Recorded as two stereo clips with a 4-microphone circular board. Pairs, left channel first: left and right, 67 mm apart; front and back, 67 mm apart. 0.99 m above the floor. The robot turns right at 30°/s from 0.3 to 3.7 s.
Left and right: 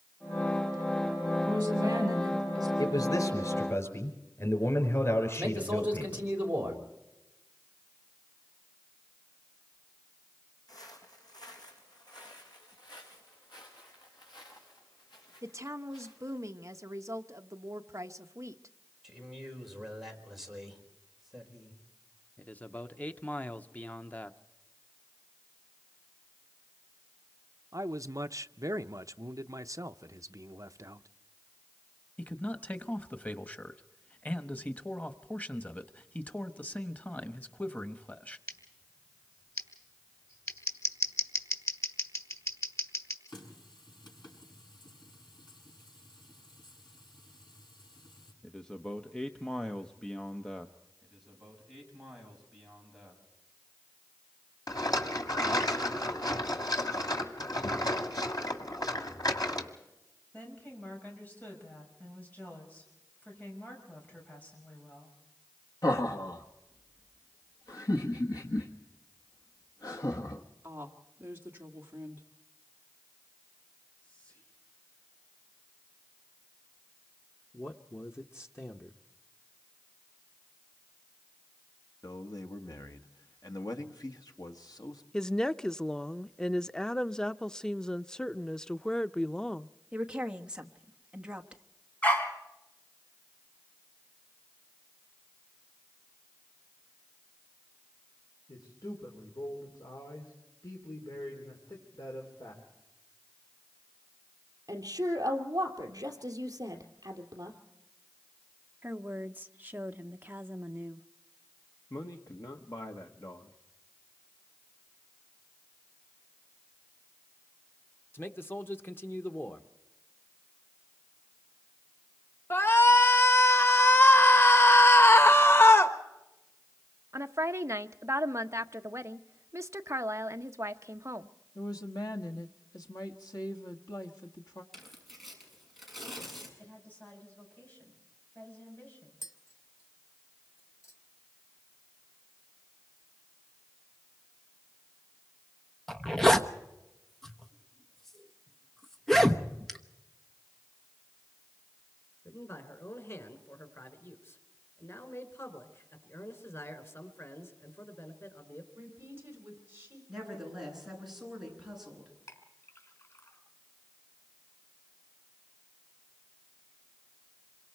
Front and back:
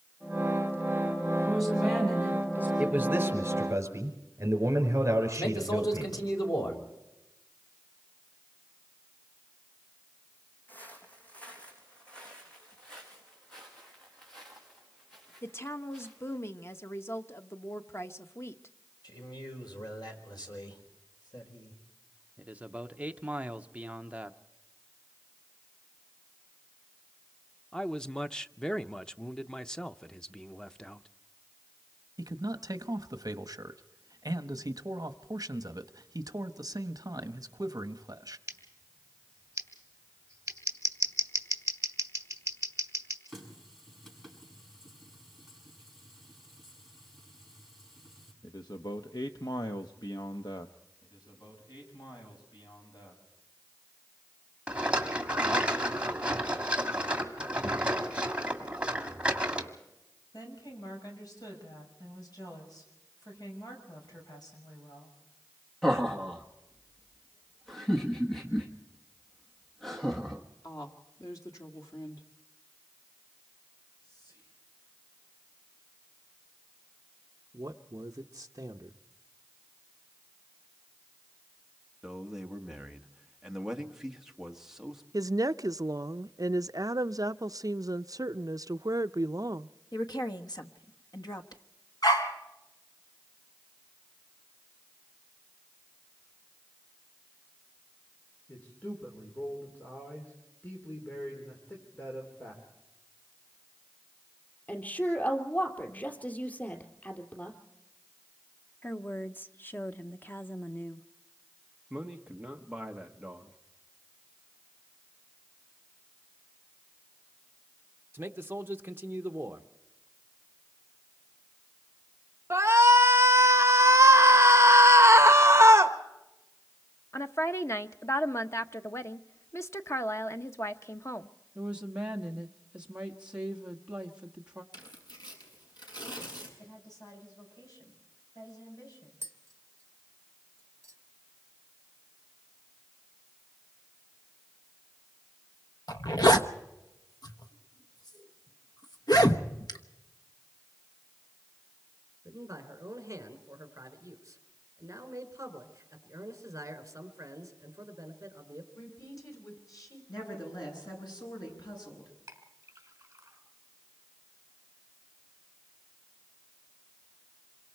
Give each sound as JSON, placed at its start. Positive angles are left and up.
{"t": 1.4, "sound": "a woman speaking", "azimuth_deg": -100, "distance_m": 10.0}
{"t": 2.8, "sound": "a man speaking", "azimuth_deg": 105, "distance_m": 5.0}
{"t": 5.3, "sound": "a man speaking", "azimuth_deg": -25, "distance_m": 5.5}
{"t": 10.7, "sound": "footsteps", "azimuth_deg": 65, "distance_m": 3.0}
{"t": 15.4, "sound": "a woman speaking", "azimuth_deg": -50, "distance_m": 1.0}
{"t": 19.0, "sound": "a man speaking", "azimuth_deg": -5, "distance_m": 5.0}
{"t": 22.4, "sound": "a man speaking", "azimuth_deg": 135, "distance_m": 0.9}
{"t": 27.7, "sound": "a man speaking", "azimuth_deg": -80, "distance_m": 0.6}
{"t": 32.2, "sound": "a man speaking", "azimuth_deg": 155, "distance_m": 1.1}
{"t": 38.5, "sound": "scissors", "azimuth_deg": 130, "distance_m": 2.5}
{"t": 43.3, "sound": "a running tap", "azimuth_deg": 85, "distance_m": 6.0}
{"t": 48.4, "sound": "a man speaking", "azimuth_deg": 10, "distance_m": 0.9}
{"t": 51.0, "sound": "a man speaking", "azimuth_deg": -5, "distance_m": 7.0}
{"t": 54.7, "sound": "a rattle", "azimuth_deg": 105, "distance_m": 2.0}
{"t": 60.3, "sound": "a woman speaking", "azimuth_deg": 25, "distance_m": 6.5}
{"t": 65.8, "sound": "laughter", "azimuth_deg": 90, "distance_m": 1.5}
{"t": 70.6, "sound": "a woman speaking", "azimuth_deg": -30, "distance_m": 2.0}
{"t": 74.0, "sound": "whispering", "azimuth_deg": 20, "distance_m": 9.5}
{"t": 77.5, "sound": "a man speaking", "azimuth_deg": 140, "distance_m": 0.9}
{"t": 82.0, "sound": "a man speaking", "azimuth_deg": 95, "distance_m": 1.6}
{"t": 85.1, "sound": "a woman speaking", "azimuth_deg": 170, "distance_m": 0.5}
{"t": 89.9, "sound": "a woman speaking", "azimuth_deg": -15, "distance_m": 1.3}
{"t": 92.0, "sound": "a dog barking", "azimuth_deg": 20, "distance_m": 3.5}
{"t": 98.5, "sound": "a man speaking", "azimuth_deg": 65, "distance_m": 3.5}
{"t": 104.7, "sound": "a woman speaking", "azimuth_deg": -65, "distance_m": 3.0}
{"t": 108.8, "sound": "a woman speaking", "azimuth_deg": -45, "distance_m": 0.9}
{"t": 111.9, "sound": "a man speaking", "azimuth_deg": 100, "distance_m": 1.1}
{"t": 118.1, "sound": "a man speaking", "azimuth_deg": 135, "distance_m": 1.1}
{"t": 122.5, "sound": "a shout", "azimuth_deg": 140, "distance_m": 1.3}
{"t": 127.1, "sound": "a woman speaking", "azimuth_deg": -45, "distance_m": 0.9}
{"t": 131.6, "sound": "a woman speaking", "azimuth_deg": 110, "distance_m": 1.2}
{"t": 134.7, "sound": "tearing paper", "azimuth_deg": 0, "distance_m": 7.0}
{"t": 136.6, "sound": "a woman speaking", "azimuth_deg": 25, "distance_m": 8.0}
{"t": 139.2, "sound": "tapping", "azimuth_deg": 135, "distance_m": 1.3}
{"t": 145.9, "sound": "a zipper", "azimuth_deg": 5, "distance_m": 1.1}
{"t": 152.2, "sound": "a man speaking", "azimuth_deg": 135, "distance_m": 3.0}
{"t": 158.7, "sound": "a woman speaking", "azimuth_deg": -35, "distance_m": 4.0}
{"t": 160.1, "sound": "a woman speaking", "azimuth_deg": -5, "distance_m": 9.5}
{"t": 162.3, "sound": "a clink", "azimuth_deg": 130, "distance_m": 4.0}